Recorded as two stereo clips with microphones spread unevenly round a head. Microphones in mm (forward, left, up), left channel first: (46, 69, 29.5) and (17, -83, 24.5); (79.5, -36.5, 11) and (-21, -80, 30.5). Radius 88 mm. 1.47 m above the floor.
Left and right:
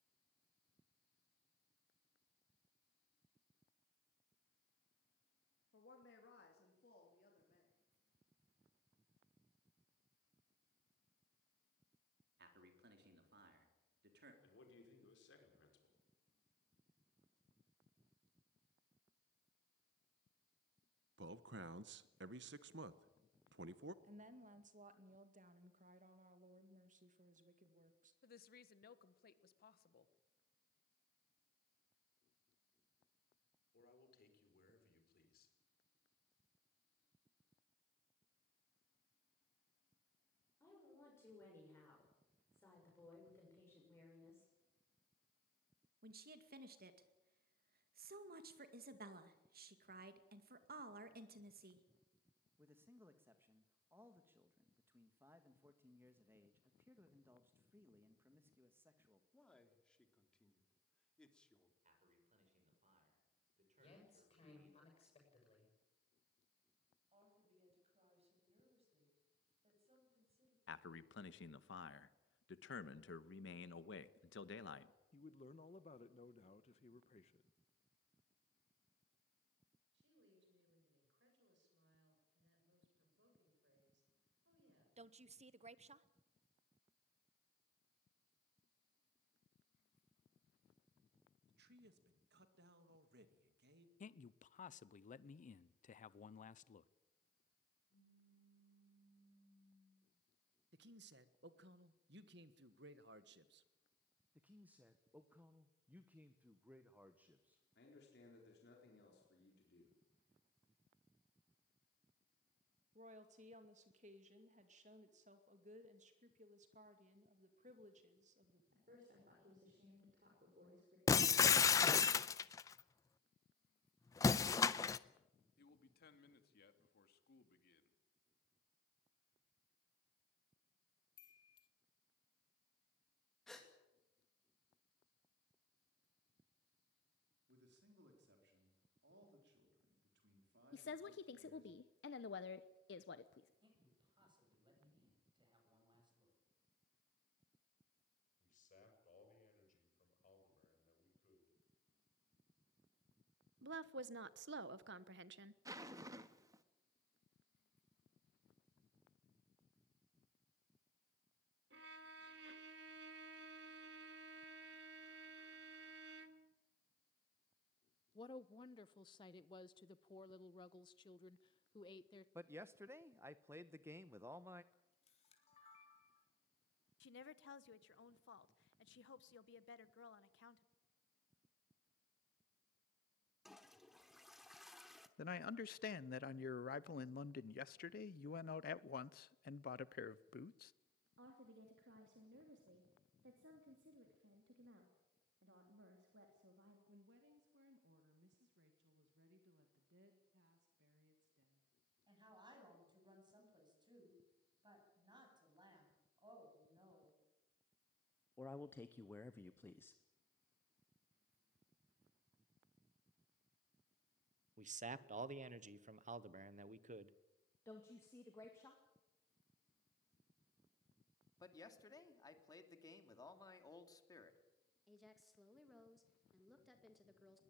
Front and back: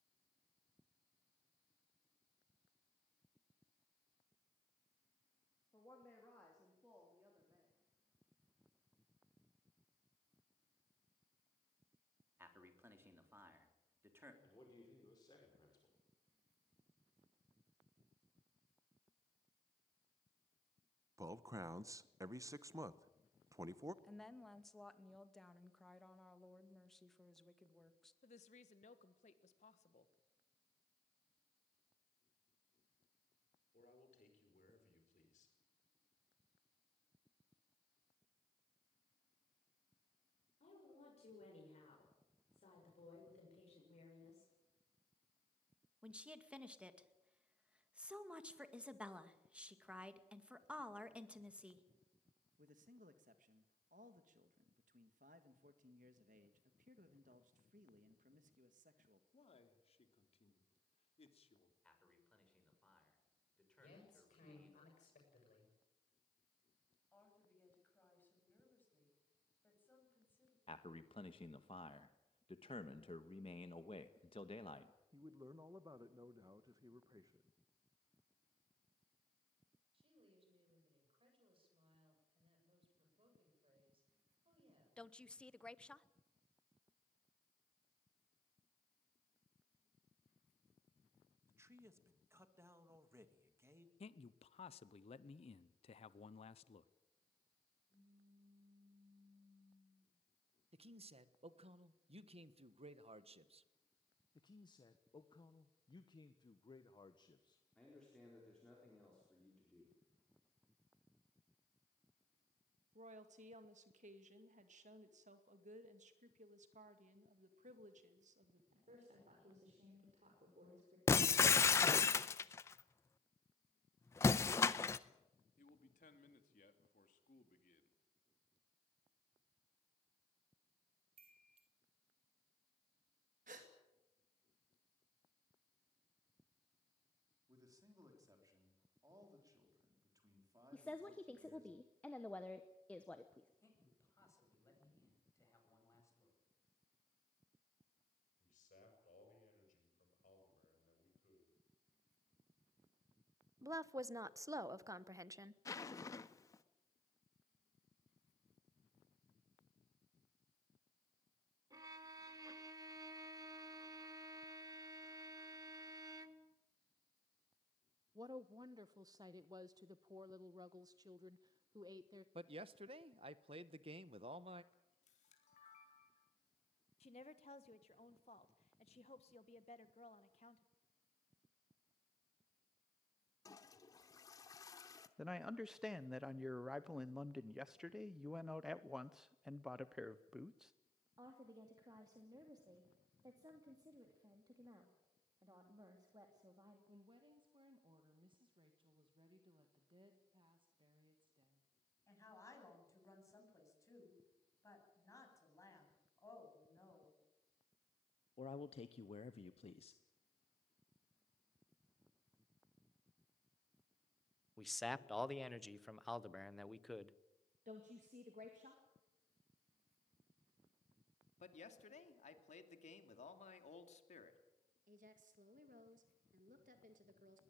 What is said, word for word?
For one may rise and fall, the other may. After replenishing the fire, determine. And what do you think of the second principle? Twelve crowns every six months. Twenty-four. And then Lancelot kneeled down and cried on our Lord mercy for his wicked works. For this reason, no complaint was possible. For I will take you wherever you please. I don't want to anyhow, sighed the boy with impatient weariness. When she had finished it, "So much for Isabella," she cried, "and for all our intimacy." With a single exception, all the children between five and fourteen years of age appear to have indulged freely in promiscuous sexual. Why, she continued, it's your... After replenishing the fire, determined yes, to came unexpectedly. Arthur began to cry so nervously that some considered... After replenishing the fire, determined to remain awake until daylight. He would learn all about it, no doubt, if he were patient. She leaves me with an incredulous smile and that most provoking phrase, "Oh yeah." Don't you see the grape shot? The tree has been cut down already, again. Can't you possibly let me in to have one last look? The king said, "O'Connell, you came through great hardships." The king said, "O'Connell, you came through great hardships. I understand that there's nothing else for you to do." Royalty on this occasion had shown itself a good and scrupulous guardian of the privileges of the... At first I thought he was ashamed to talk before his great... It will be ten minutes yet before school begins. With a single exception, all the children between five... He says what he thinks it will be, and then the weather is what it pleases. Can't you possibly let me in to have one last look? We sapped all the energy from Alderaan that we could. Bluff was not slow of comprehension. What a wonderful sight it was to the poor little Ruggles children who ate their... But yesterday, I played the game with all my... She never tells you it's your own fault, and she hopes you'll be a better girl on account of it. Then I understand that on your arrival in London yesterday, you went out at once and bought a pair of boots? Arthur began to cry so nervously that some considerate friend took him out. And Aunt Mirth wept so violently. When weddings were in order, Missus Rachel was ready to let the dead past bury its dead. And how I longed to run someplace too, but not to lamp. Oh, no. Or I will take you wherever you please. We sapped all the energy from Alderaan that we could. Don't you see the grape shot? But yesterday, I played the game with all my old spirit. Ajax slowly rose and looked up into the girl's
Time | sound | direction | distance
5.7 | a woman speaking | 95° left | 2.5 m
12.4 | a man speaking | 90° right | 4 m
14.4 | a man speaking | 90° left | 6 m
21.2 | a man speaking | 100° right | 0.8 m
24.0 | a woman speaking | 65° right | 2.5 m
28.2 | a woman speaking | 55° left | 1.6 m
33.7 | a man speaking | 55° left | 5 m
40.6 | a woman speaking | 5° left | 7 m
46.0 | a woman speaking | 75° right | 2 m
52.6 | a man speaking | straight behind | 1.6 m
59.3 | a man speaking | 5° right | 3 m
61.8 | a man speaking | 60° right | 7 m
63.8 | a man speaking | 25° left | 7.5 m
67.1 | a woman speaking | 50° right | 9 m
70.7 | a man speaking | 90° left | 1.1 m
75.1 | a man speaking | 135° left | 1.0 m
79.9 | a woman speaking | 120° right | 8 m
85.0 | a woman speaking | 55° right | 1.0 m
91.5 | a man speaking | 90° right | 2 m
94.0 | a man speaking | 40° left | 0.7 m
97.9 | a pop | 95° left | 4.5 m
100.7 | a man speaking | 125° right | 1.3 m
104.3 | a man speaking | 20° right | 1.5 m
107.8 | a man speaking | 110° left | 4.5 m
113.0 | a woman speaking | 150° right | 2.5 m
118.7 | a woman speaking | 150° right | 5 m
121.1 | breaking glass | 85° left | 0.5 m
125.6 | a man speaking | 55° left | 2 m
131.2 | a chime | 145° left | 0.9 m
133.5 | a gasp | 165° left | 2.5 m
137.5 | a man speaking | 100° right | 4 m
140.7 | a woman speaking | 110° left | 0.7 m
143.6 | a man speaking | 40° right | 9 m
148.4 | a man speaking | 40° left | 7 m
153.6 | a woman speaking | 95° right | 1.0 m
155.7 | a zipper | 35° right | 1.0 m
161.7 | a violin | 110° right | 1.4 m
168.2 | a woman speaking | 140° left | 0.6 m
172.3 | a man speaking | straight behind | 0.6 m
174.7 | a camera shutter | 30° left | 4 m
177.0 | a woman speaking | 80° left | 1.1 m
183.4 | a toilet flushing | 10° right | 1.1 m
185.2 | a man speaking | 115° left | 0.7 m
191.2 | a woman speaking | 100° right | 2.5 m
196.9 | a woman speaking | 110° right | 2 m
202.1 | a woman speaking | 40° right | 8.5 m
208.4 | a man speaking | straight ahead | 0.9 m
214.6 | a man speaking | 65° right | 1.0 m
217.7 | a woman speaking | 155° left | 1.8 m
221.4 | a man speaking | 10° left | 2.5 m
224.9 | a woman speaking | 170° left | 2 m